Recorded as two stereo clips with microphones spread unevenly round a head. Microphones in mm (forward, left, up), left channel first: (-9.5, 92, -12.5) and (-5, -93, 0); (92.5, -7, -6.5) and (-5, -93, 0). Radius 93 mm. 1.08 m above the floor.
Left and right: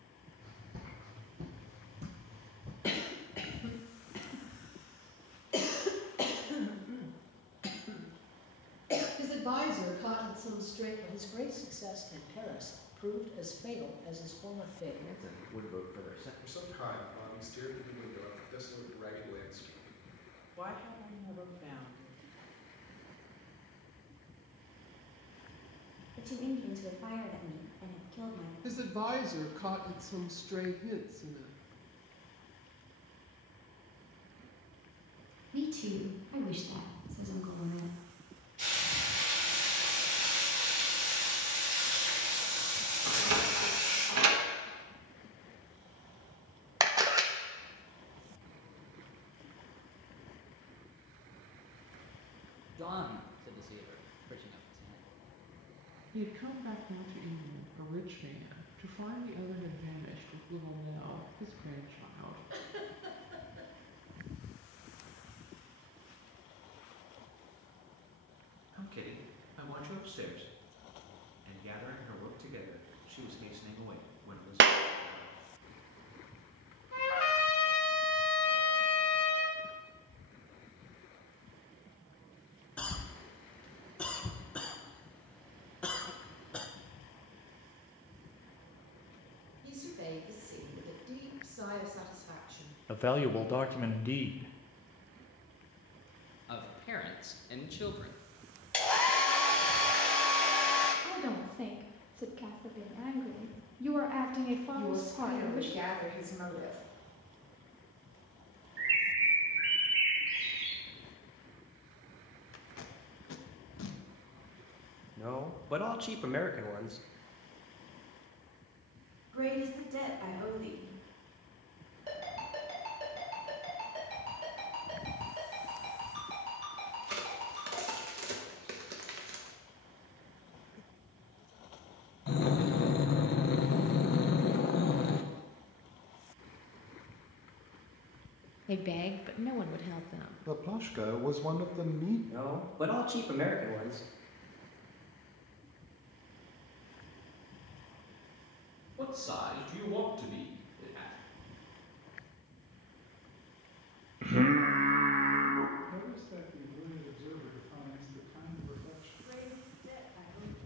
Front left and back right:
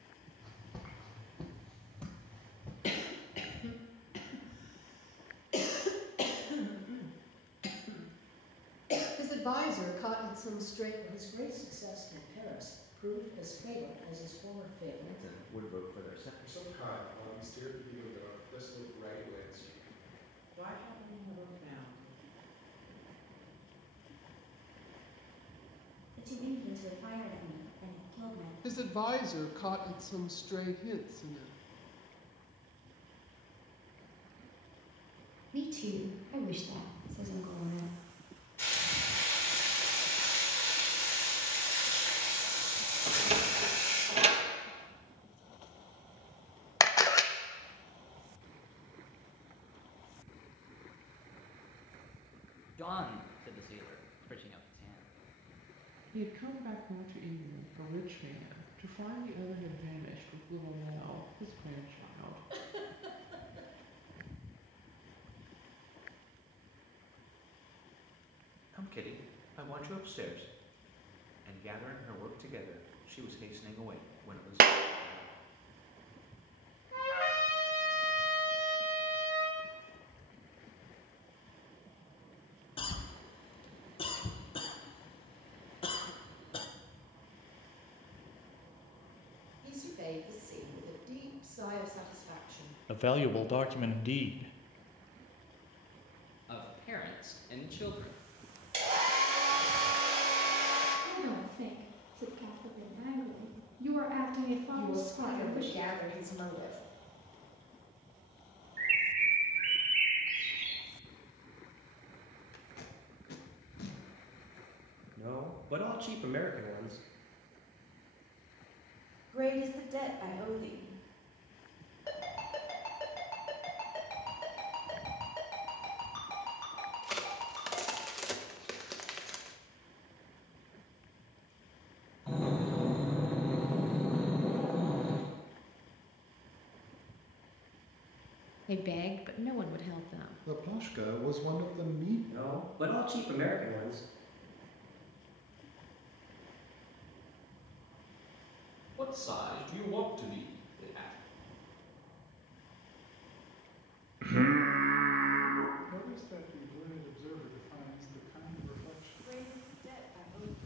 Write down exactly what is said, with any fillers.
His advisor caught its little string, but his great success in Paris proved as fatal as his former failure. Hanson would vote for their center. Sometime I'll be staring at the window of the desolate ragged landscape. Why have I never found it? The two Indians were fired at me, and it killed my... His advisor caught at some stray hints in it. Me too. I wish that, says Uncle Laurel. John, said the sailor, stretching out his hand. He had come back home to England, a rich man, to find the other had vanished with little Nell, his grandchild. Come, Kitty, I want you upstairs. And gathering her work together, she was hastening away when Elizabeth called out. He surveyed the scene with a deep sigh of satisfaction. A valuable document indeed. Of parents and children. I don't think, said Catherine angrily, you are acting a false part. You will finally gather his motive. No, but all cheap American ones. Great is the debt I owe thee. They begged, but no one would help them. Lapashka was one of the meat... No, but all cheap American ones. What size do you want to be? It asked. How is that the learned observer defines the kind of reflection? Great is the debt I owe thee.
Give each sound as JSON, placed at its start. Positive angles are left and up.
{"t": 0.4, "sound": "footsteps", "azimuth_deg": -50, "distance_m": 3.0}
{"t": 2.8, "sound": "a cough", "azimuth_deg": 15, "distance_m": 0.9}
{"t": 9.2, "sound": "a woman speaking", "azimuth_deg": -25, "distance_m": 1.4}
{"t": 11.0, "sound": "a man speaking", "azimuth_deg": 175, "distance_m": 1.6}
{"t": 15.0, "sound": "a man speaking", "azimuth_deg": 20, "distance_m": 0.9}
{"t": 16.4, "sound": "a man speaking", "azimuth_deg": 95, "distance_m": 2.5}
{"t": 20.6, "sound": "a woman speaking", "azimuth_deg": -170, "distance_m": 1.8}
{"t": 26.2, "sound": "a woman speaking", "azimuth_deg": 180, "distance_m": 1.4}
{"t": 28.6, "sound": "a woman speaking", "azimuth_deg": -15, "distance_m": 0.8}
{"t": 35.5, "sound": "a woman speaking", "azimuth_deg": -110, "distance_m": 1.8}
{"t": 38.6, "sound": "frying", "azimuth_deg": -30, "distance_m": 3.0}
{"t": 43.1, "sound": "a sliding door", "azimuth_deg": -95, "distance_m": 1.0}
{"t": 46.8, "sound": "a camera shutter", "azimuth_deg": -15, "distance_m": 0.6}
{"t": 52.8, "sound": "a man speaking", "azimuth_deg": -25, "distance_m": 0.8}
{"t": 56.1, "sound": "a woman speaking", "azimuth_deg": -125, "distance_m": 0.7}
{"t": 62.5, "sound": "a giggle", "azimuth_deg": -90, "distance_m": 1.4}
{"t": 68.7, "sound": "a man speaking", "azimuth_deg": -65, "distance_m": 1.5}
{"t": 74.6, "sound": "a clap", "azimuth_deg": -125, "distance_m": 0.6}
{"t": 76.9, "sound": "a trumpet", "azimuth_deg": 90, "distance_m": 2.0}
{"t": 82.8, "sound": "a cough", "azimuth_deg": 15, "distance_m": 0.9}
{"t": 89.6, "sound": "a woman speaking", "azimuth_deg": -125, "distance_m": 1.8}
{"t": 92.9, "sound": "a man speaking", "azimuth_deg": 15, "distance_m": 0.6}
{"t": 96.5, "sound": "a man speaking", "azimuth_deg": 60, "distance_m": 0.9}
{"t": 98.7, "sound": "a hair dryer", "azimuth_deg": 180, "distance_m": 1.5}
{"t": 101.0, "sound": "a woman speaking", "azimuth_deg": -170, "distance_m": 1.0}
{"t": 104.7, "sound": "a woman speaking", "azimuth_deg": -10, "distance_m": 3.5}
{"t": 108.8, "sound": "a bird", "azimuth_deg": -110, "distance_m": 0.9}
{"t": 112.5, "sound": "tape being pulled", "azimuth_deg": 60, "distance_m": 0.7}
{"t": 115.2, "sound": "a man speaking", "azimuth_deg": 180, "distance_m": 0.8}
{"t": 119.3, "sound": "a woman speaking", "azimuth_deg": -80, "distance_m": 2.5}
{"t": 122.1, "sound": "a ringtone", "azimuth_deg": -30, "distance_m": 3.0}
{"t": 127.0, "sound": "a crack", "azimuth_deg": -50, "distance_m": 1.0}
{"t": 132.3, "sound": "breathing", "azimuth_deg": 125, "distance_m": 0.6}
{"t": 138.7, "sound": "a woman speaking", "azimuth_deg": 40, "distance_m": 0.7}
{"t": 140.5, "sound": "a man speaking", "azimuth_deg": -170, "distance_m": 0.8}
{"t": 142.3, "sound": "a man speaking", "azimuth_deg": -165, "distance_m": 1.5}
{"t": 149.0, "sound": "a man speaking", "azimuth_deg": -20, "distance_m": 4.0}
{"t": 154.2, "sound": "singing", "azimuth_deg": -145, "distance_m": 0.7}
{"t": 155.8, "sound": "a man speaking", "azimuth_deg": -20, "distance_m": 1.6}
{"t": 159.2, "sound": "a woman speaking", "azimuth_deg": -55, "distance_m": 3.0}